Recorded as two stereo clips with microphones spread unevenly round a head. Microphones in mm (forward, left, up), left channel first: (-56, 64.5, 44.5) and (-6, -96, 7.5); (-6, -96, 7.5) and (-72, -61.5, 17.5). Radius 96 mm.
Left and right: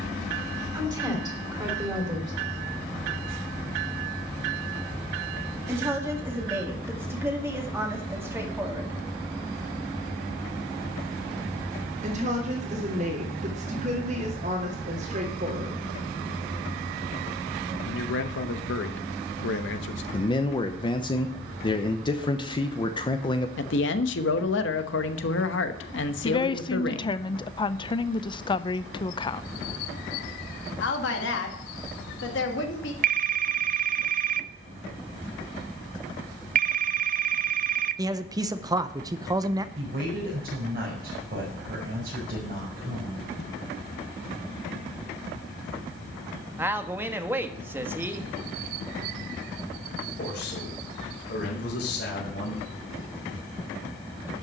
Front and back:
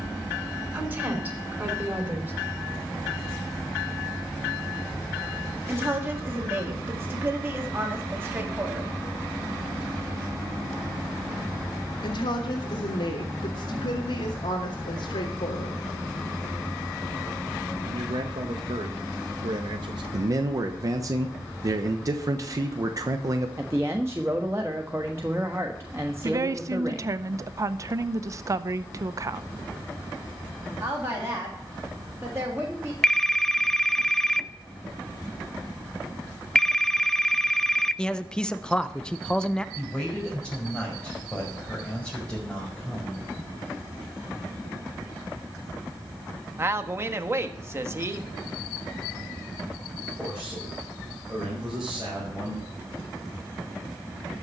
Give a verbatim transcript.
"Content," cried the others. "Intelligence is invaded, but stupidity is honest and straightforward." "Intelligence is innate, but stupidity is honest and straightforward." He read from his birth. The men were advancing. Their indifferent feet were trampling. At the end, she wrote a letter according to her heart and sealed it with her ring. They very soon determined upon turning the discovery to account. "I'll buy that, but there wouldn't be..." "He has a piece of cloth which he calls a net." He waited until night, but her answer did not come. "I'll go in and wait," says he. Poor soul. Her end was a sad one.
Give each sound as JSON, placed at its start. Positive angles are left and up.
{"t": 0.7, "sound": "a woman speaking", "azimuth_deg": -140, "distance_m": 4.0}
{"t": 5.7, "sound": "a woman speaking", "azimuth_deg": -145, "distance_m": 2.5}
{"t": 12.0, "sound": "a woman speaking", "azimuth_deg": -25, "distance_m": 2.0}
{"t": 17.9, "sound": "a man speaking", "azimuth_deg": 115, "distance_m": 1.1}
{"t": 20.1, "sound": "a man speaking", "azimuth_deg": 175, "distance_m": 1.0}
{"t": 23.6, "sound": "a man speaking", "azimuth_deg": 75, "distance_m": 1.0}
{"t": 26.2, "sound": "a woman speaking", "azimuth_deg": 170, "distance_m": 0.6}
{"t": 30.8, "sound": "a woman speaking", "azimuth_deg": 75, "distance_m": 2.0}
{"t": 33.0, "sound": "a phone ringing", "azimuth_deg": -110, "distance_m": 0.6}
{"t": 38.0, "sound": "a man speaking", "azimuth_deg": -85, "distance_m": 0.7}
{"t": 39.8, "sound": "a man speaking", "azimuth_deg": -105, "distance_m": 5.0}
{"t": 46.6, "sound": "a man speaking", "azimuth_deg": -150, "distance_m": 1.3}
{"t": 50.2, "sound": "a man speaking", "azimuth_deg": 70, "distance_m": 5.0}